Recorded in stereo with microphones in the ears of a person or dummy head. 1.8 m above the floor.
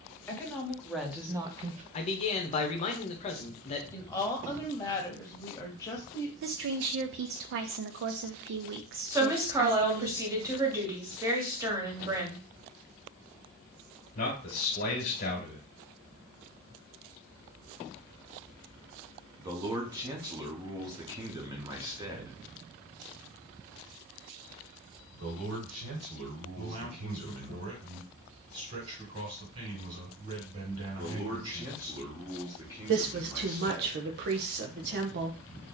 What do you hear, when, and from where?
0.3 s a woman speaking: 15° left (ahead or behind), 1.2 m; by 1.8 s 40° right (ahead or behind), 0.5 m
1.9 s a man speaking: 40° left (ahead or behind), 0.8 m
3.9 s a woman speaking: 20° left (ahead or behind), 1.1 m
6.4 s a woman speaking: 55° right (ahead or behind), 0.5 m
9.1 s a woman speaking: 15° right (ahead or behind), 1.1 m
14.2 s a man speaking: 50° left (ahead or behind), 1.4 m
19.4 s a man speaking: 15° right (ahead or behind), 0.9 m
25.1 s a man speaking: 85° right, 1.8 m
26.6 s a man speaking: 30° right (ahead or behind), 1.9 m
30.9 s a man speaking: 10° right (ahead or behind), 1.0 m
32.9 s a woman speaking: 60° right (ahead or behind), 0.8 m